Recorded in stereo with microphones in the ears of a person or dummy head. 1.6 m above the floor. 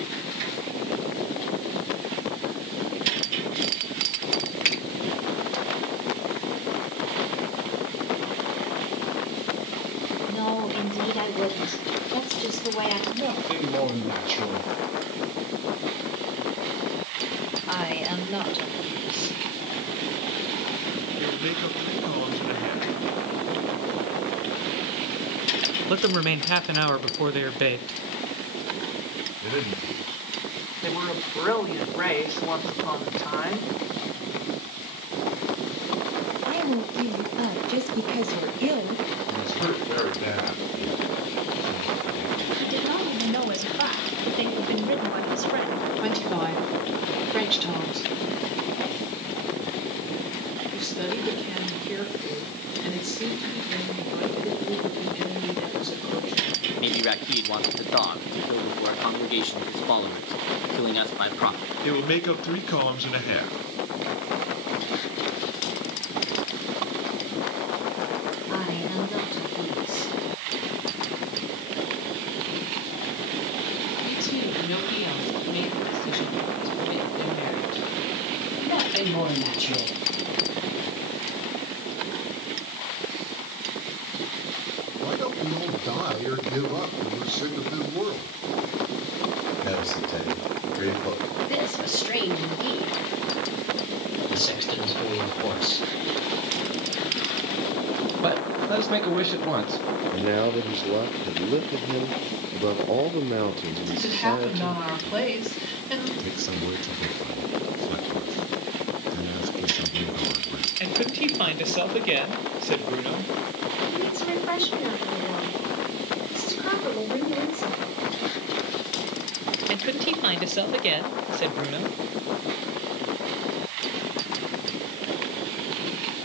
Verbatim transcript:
No, indeed I wouldn't. That's just the way I am. Nothing more natural. I am not amused. They will cling on to the hammer. Let them remain half an hour before they are baked. It isn't. They were a brilliant race once upon a time. I won't give you up just because you're ill. It's hurt very bad. He did not even know as a fact that they had been ridden by his friend. Twenty-five. French times. You studied the cannon carefully, and it seemed to be aiming right at a group of the enemy that was approaching. Maybe Rakid wanted the dog to kill before a congregation of his followers, killing us by proxy. They will make up three columns and a half. I am not of these. We two and nobody else have made the decision to fit their marriage. Nothing more natural. Why don't we all die or give up because we're sick of this world? No, said Teddy. Brave book. This was strange indeed. The sexton's holy horse. But let us make a wish at once. And now that his luck had lifted him above all the mountains in Since society... Since it happened on our place, and... Take subway to Brooklyn, Flatbush. Then ask the subway guard where... And couldn't he find himself again? Said Bruno. He needs a refreshment after the long walk. Missus Cropper will bring you in something. And couldn't he find himself again? Said Bruno.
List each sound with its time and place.
4.7 s a finger snap: 40° left (ahead or behind), 4 m
10.3 s a woman speaking: 25° left (ahead or behind), 5 m
13.1 s a man speaking: 35° right (ahead or behind), 2 m
17.7 s a woman speaking: 10° right (ahead or behind), 2.0 m
21.2 s a man speaking: 80° right, 1.5 m
25.9 s a man speaking: 75° right (ahead or behind), 0.9 m
29.4 s a man speaking: 75° right (ahead or behind), 2 m
30.8 s a woman speaking: 15° left (ahead or behind), 4.5 m
36.5 s a woman speaking: 45° right (ahead or behind), 2 m
39.3 s a man speaking: 45° left (ahead or behind), 5 m
42.6 s a woman speaking: 60° right (ahead or behind), 1.7 m
46.0 s a woman speaking: centre (ahead or behind), 5 m
50.7 s a woman speaking: centre (ahead or behind), 5.5 m
56.8 s a man speaking: 60° left (ahead or behind), 0.8 m
61.8 s a man speaking: 85° left, 1.5 m
68.5 s a woman speaking: 10° left (ahead or behind), 6 m
74.0 s a woman speaking: 80° left, 3.5 m
78.6 s a man speaking: 40° left (ahead or behind), 7 m
85.0 s a man speaking: 20° right (ahead or behind), 3.5 m
89.6 s a man speaking: 20° left (ahead or behind), 7.5 m
91.4 s a woman speaking: 15° left (ahead or behind), 3.5 m
94.3 s a man speaking: 25° left (ahead or behind), 5 m
98.2 s a man speaking: 20° right (ahead or behind), 1.6 m
100.1 s a man speaking: 40° right (ahead or behind), 0.8 m
103.9 s a woman speaking: 5° right (ahead or behind), 7 m
106.2 s a man speaking: 70° right (ahead or behind), 2 m
110.8 s a man speaking: 45° right (ahead or behind), 1.9 m
113.8 s a woman speaking: 15° left (ahead or behind), 5 m
119.7 s a man speaking: 40° right (ahead or behind), 1.1 m